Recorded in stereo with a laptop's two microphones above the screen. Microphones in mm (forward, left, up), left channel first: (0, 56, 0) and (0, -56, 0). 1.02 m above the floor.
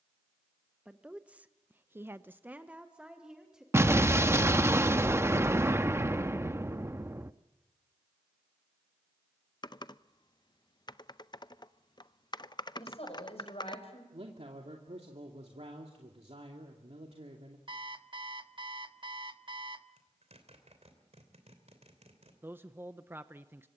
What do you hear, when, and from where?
0.8 s a woman speaking: 10° right (ahead or behind), 1.5 m; by 3.6 s 5° right (ahead or behind), 1.9 m
3.7 s an explosion: 25° right (ahead or behind), 0.7 m
9.6 s typing on a keyboard: 40° left (ahead or behind), 0.6 m
12.8 s a woman speaking: 65° left (ahead or behind), 6 m
14.1 s a man speaking: 70° right (ahead or behind), 2.5 m
17.7 s an alarm clock: 50° right (ahead or behind), 1.2 m
20.0 s a zipper: 90° right, 3 m
22.4 s a man speaking: 20° right (ahead or behind), 0.8 m